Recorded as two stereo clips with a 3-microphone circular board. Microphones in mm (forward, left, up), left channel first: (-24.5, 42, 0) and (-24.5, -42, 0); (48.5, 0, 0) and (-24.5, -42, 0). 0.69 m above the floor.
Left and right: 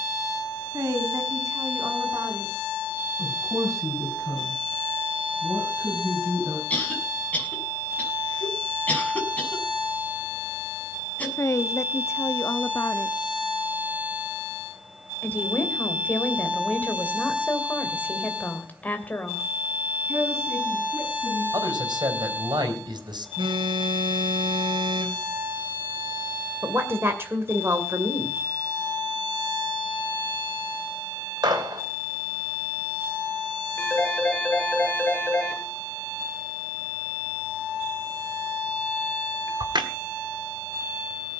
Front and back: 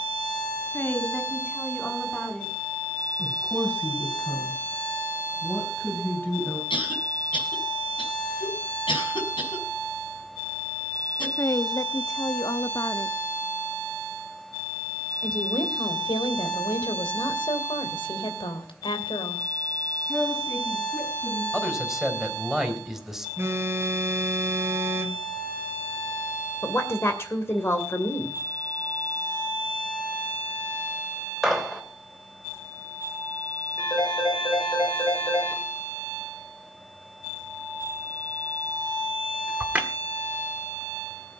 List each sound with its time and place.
0.7 s a woman speaking: 40° right, 4.5 m
3.2 s a woman speaking: 35° right, 4 m
6.7 s a cough: 20° left, 7 m
11.4 s a woman speaking: 50° left, 1.1 m
15.2 s a woman speaking: 20° left, 2.5 m
20.1 s a woman speaking: 30° right, 6.5 m
21.5 s a man speaking: 65° right, 3.5 m
23.4 s a phone buzzing: 90° right, 1.5 m
26.6 s a woman speaking: 30° right, 2 m
31.4 s a gunshot: 60° right, 3 m
33.8 s a phone ringing: 15° left, 8 m
39.6 s a crack: 75° right, 1.8 m